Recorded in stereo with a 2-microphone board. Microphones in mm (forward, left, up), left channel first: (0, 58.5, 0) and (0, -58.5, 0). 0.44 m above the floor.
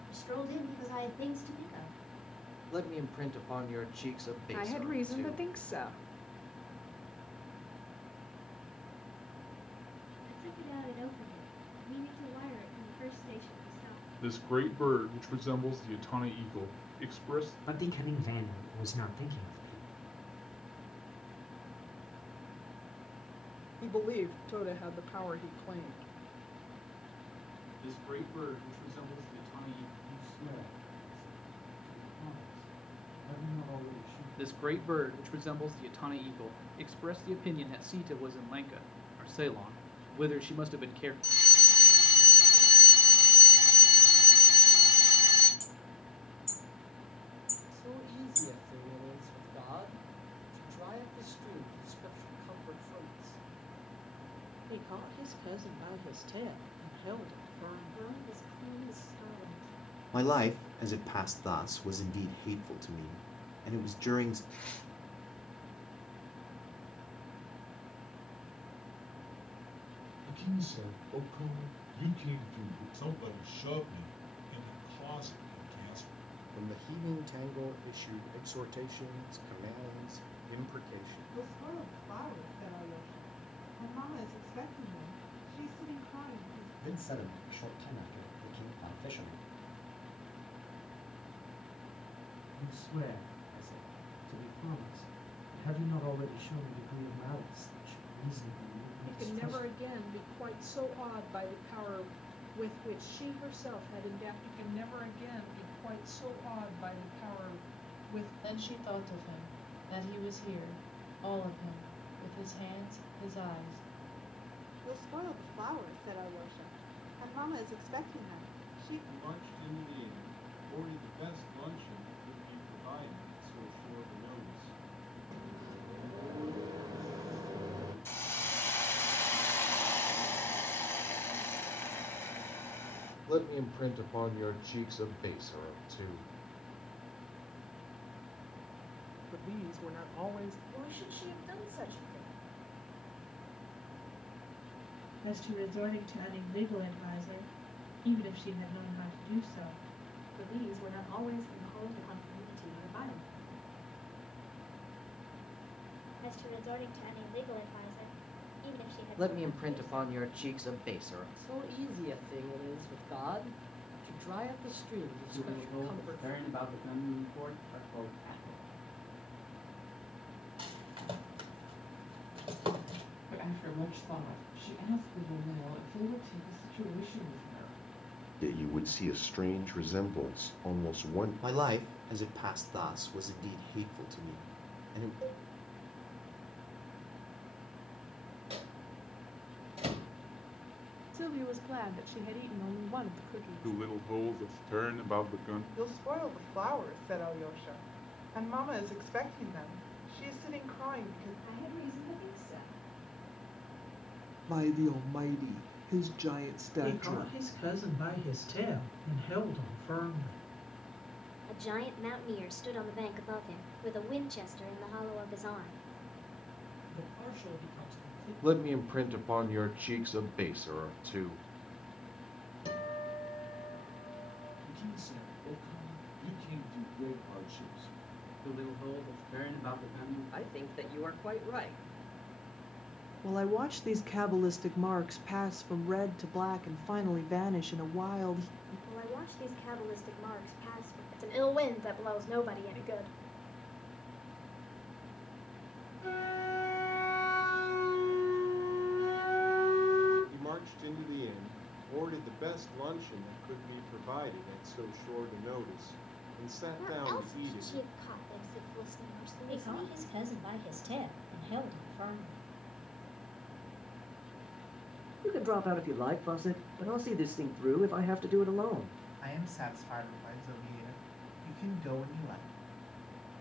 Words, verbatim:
I strolled in because I had things to think of. Let me imprint upon your cheeks a base. I had reason to think so. I took it out and opened it, meaning to wire it from the first station we stopped. This great bird, which resembles the Etana eagle, expressed... But the cunning Vanna was not thinking of it. He believed Toda had the power he claimed. This great bird, which resembles the Etana eagle, This great bird, which resembles the Etana eagle, expressed the opinion that Sita was in Lanka, or Ceylon, whither she must have been carried. So easy a thing it is with God, to dry up the streams of scripture comfort from us. He caught his cousin by his tail and held him firm. Road was clean as starlight. My life, as it passed thus, was indeed hateful to me, and it was during... The king said, Oko, you came through with somebody shoved me in a closet in the castle. From the heaving tangle issued exhortations, commands, imprecations. The spoiled flowers, said Alyosha. And Mama is expecting them. She's sitting crying because... Then suddenly, a short time after, they came upon a fisherman. You swear, I said, to be harmless. And have you not already shown a degree of malice that should reasonably make me distrustful? He could never again be quite so awed by the power with which she herself had endowed. He could never again be quite so awed by the power with... Then she thought of him, that he was here, all of him, with his hands, his eyes. You'll spoil the flowers, said Alyosha. And Mama is expecting them. She... He marched into the inn, ordered the best luncheon that could be provided at so short a notice. Let me imprint upon your cheeks a baser or two. But these were not always... Why should she have done such a thing? As to resorting to any legal advisor, even if she had known how to do so. But these were not always imposed upon community by violence. As to resorting to any legal advisor, even if she had... Let me imprint upon your cheeks a baser. So easy a thing it is with God, to dry up the streams of scripture comfort. The concern about the gun report are quote capital. But after much thought, she asked little Nell if they would take a situation with her. That you would see a strange resemblance, almost one... My life, as it passed thus, was indeed hateful to me, and it... Sylvia was glad that she had eaten only one of the cookies. The little holes astern about the gun. You'll spoil the flowers, said Alyosha. And Mama is expecting them. She is sitting crying because... I had reason to think so. By the Almighty, his giant stature... He caught his cousin by his tail and held him firmly. A giant mountaineer stood on the bank above him, with a Winchester in the hollow of his arm. The partial becomes complete. Let me imprint upon your cheeks a baser or two. The king said, Oko, you came through great hardships. The little hole astern about the gun. I think that you are quite right. While I watched these cabalistic marks pass from red to black and finally vanish in a wild... While I watched these cabalistic marks pass from... It's an ill wind that blows nobody any good. He marched into the inn, ordered the best luncheon that could be provided at so short a notice, and sat Where down else to eat it. She had caught them syphilisly mercilessly. He caught his cousin by his tail and held him firmly. You can drop out if you like, Fawcett, but I'll see this thing through if I have to do it alone. I am satisfied, replied Zobeida. You can go when you like.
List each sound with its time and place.
0.1 s a woman speaking: 35° left (ahead or behind), 4 m; by 2.0 s 10° left (ahead or behind), 3.5 m
2.7 s a man speaking: 5° left (ahead or behind), 1.4 m
4.5 s a woman speaking: 10° left (ahead or behind), 0.8 m
10.3 s a woman speaking: 20° left (ahead or behind), 6.5 m
14.2 s a man speaking: 5° left (ahead or behind), 1.1 m
17.7 s a man speaking: 30° left (ahead or behind), 1.5 m
23.8 s a woman speaking: 15° left (ahead or behind), 0.9 m
27.8 s a man speaking: 5° left (ahead or behind), 3 m
30.0 s a man speaking: 30° left (ahead or behind), 3 m
34.4 s a man speaking: 10° right (ahead or behind), 0.7 m
41.2 s a fire alarm: 30° right (ahead or behind), 1.8 m
45.6 s hammering: centre (ahead or behind), 1.5 m
47.7 s a man speaking: 30° right (ahead or behind), 2 m
54.7 s a woman speaking: 45° right (ahead or behind), 1.1 m
57.9 s a woman speaking: 20° left (ahead or behind), 4.5 m
60.1 s a man speaking: 30° left (ahead or behind), 0.9 m
64.5 s tearing paper: 10° left (ahead or behind), 1.4 m
70.3 s a man speaking: 60° right (ahead or behind), 2.5 m
72.9 s a man speaking: 45° left (ahead or behind), 3 m
76.5 s a man speaking: 35° right (ahead or behind), 1.1 m
81.3 s a woman speaking: 10° left (ahead or behind), 4 m
86.8 s a man speaking: 45° left (ahead or behind), 2.5 m
92.6 s a man speaking: 40° left (ahead or behind), 5.5 m
99.1 s a woman speaking: 15° right (ahead or behind), 1.1 m
104.4 s a woman speaking: centre (ahead or behind), 2 m
108.4 s a woman speaking: 50° left (ahead or behind), 2 m
114.8 s a woman speaking: 40° right (ahead or behind), 1.0 m
119.1 s a man speaking: 55° right (ahead or behind), 2.5 m
125.3 s a microwave: 35° right (ahead or behind), 1.2 m
128.1 s a hiss: 20° left (ahead or behind), 1.0 m
133.3 s a man speaking: 35° left (ahead or behind), 1.4 m
139.3 s a woman speaking: 5° right (ahead or behind), 0.9 m
140.7 s a woman speaking: 15° right (ahead or behind), 2 m
145.2 s a woman speaking: 40° left (ahead or behind), 6 m
150.4 s a woman speaking: 15° left (ahead or behind), 4 m
156.2 s a woman speaking: 55° left (ahead or behind), 1.4 m
159.2 s a man speaking: 10° right (ahead or behind), 1.0 m
161.4 s a man speaking: 15° right (ahead or behind), 1.0 m
165.3 s a man speaking: 25° left (ahead or behind), 2.5 m
170.6 s a rattle: 50° right (ahead or behind), 2 m
173.3 s a woman speaking: 15° left (ahead or behind), 3.5 m
178.4 s a man speaking: 15° left (ahead or behind), 0.9 m
181.4 s a man speaking: 40° right (ahead or behind), 1.1 m
185.2 s a cowbell: 10° right (ahead or behind), 1.0 m
188.5 s a microwave: 60° right (ahead or behind), 1.6 m
191.1 s a woman speaking: 20° right (ahead or behind), 0.7 m
193.6 s a man speaking: centre (ahead or behind), 0.8 m
195.8 s a woman speaking: 10° right (ahead or behind), 1.8 m
201.4 s a woman speaking: 40° left (ahead or behind), 3.5 m
204.5 s a woman speaking: 30° right (ahead or behind), 0.8 m
206.8 s a woman speaking: 20° left (ahead or behind), 6.5 m
211.5 s a woman speaking: 5° left (ahead or behind), 1.8 m
216.9 s a man speaking: 35° left (ahead or behind), 5.5 m
218.4 s a man speaking: 15° right (ahead or behind), 0.8 m
222.7 s a guitar: 40° left (ahead or behind), 3 m
224.7 s a man speaking: 40° left (ahead or behind), 6 m
228.4 s a man speaking: 15° left (ahead or behind), 4 m
230.3 s a woman speaking: 5° left (ahead or behind), 1.2 m
233.2 s a woman speaking: centre (ahead or behind), 0.8 m
238.9 s a woman speaking: 20° left (ahead or behind), 1.4 m
241.1 s a woman speaking: 5° left (ahead or behind), 1.3 m
246.0 s a flute: 25° left (ahead or behind), 2.5 m
250.3 s a man speaking: 35° right (ahead or behind), 1.0 m
256.8 s a woman speaking: 40° left (ahead or behind), 1.1 m
259.5 s a woman speaking: 60° right (ahead or behind), 1.8 m
265.2 s a man speaking: 15° right (ahead or behind), 0.8 m
269.2 s a man speaking: centre (ahead or behind), 3.5 m